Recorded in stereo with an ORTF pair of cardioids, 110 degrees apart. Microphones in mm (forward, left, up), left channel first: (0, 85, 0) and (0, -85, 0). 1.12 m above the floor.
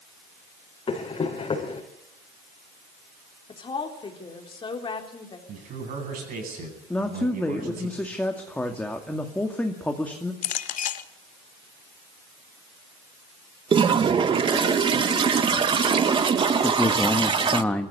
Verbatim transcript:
A tall figure, so wrapped in victory. He threw her her spacesuit. Not too late with Missus Shad's cards out and the whole thing published in the... It was almost time.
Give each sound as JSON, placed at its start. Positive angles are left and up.
{"t": 0.9, "sound": "running footsteps", "azimuth_deg": 30, "distance_m": 6.5}
{"t": 3.5, "sound": "a woman speaking", "azimuth_deg": 30, "distance_m": 4.0}
{"t": 5.5, "sound": "a man speaking", "azimuth_deg": -65, "distance_m": 10.0}
{"t": 6.9, "sound": "a woman speaking", "azimuth_deg": 10, "distance_m": 2.5}
{"t": 10.4, "sound": "a clink", "azimuth_deg": 55, "distance_m": 1.4}
{"t": 13.7, "sound": "a toilet flushing", "azimuth_deg": -30, "distance_m": 0.9}
{"t": 16.6, "sound": "a man speaking", "azimuth_deg": 10, "distance_m": 1.2}